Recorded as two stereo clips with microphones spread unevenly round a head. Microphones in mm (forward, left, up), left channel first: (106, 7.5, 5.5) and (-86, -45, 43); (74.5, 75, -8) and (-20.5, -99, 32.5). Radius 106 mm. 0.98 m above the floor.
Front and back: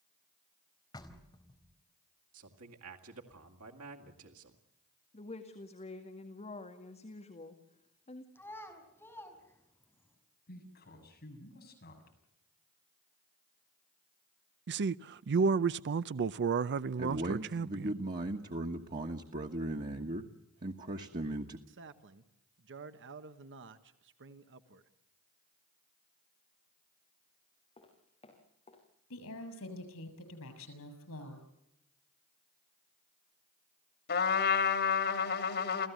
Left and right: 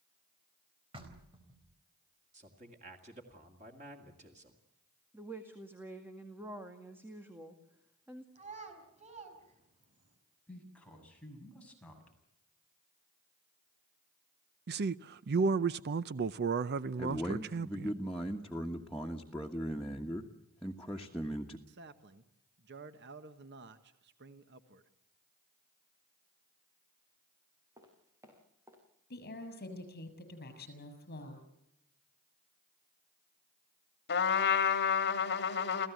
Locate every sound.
0.9 s knocking: 55° right, 4 m
2.3 s a man speaking: straight behind, 2.5 m
5.1 s a woman speaking: 35° right, 2 m
8.3 s a child speaking: 65° right, 5 m
10.5 s a man speaking: 20° right, 6.5 m
14.7 s a man speaking: 150° right, 0.5 m
17.0 s a man speaking: 145° left, 1.3 m
21.7 s a man speaking: 150° right, 1.5 m
27.8 s footsteps: 50° right, 7 m; by 28.8 s 45° right, 6 m
29.1 s a woman speaking: 25° left, 6.5 m
34.1 s a trumpet: 40° left, 2.5 m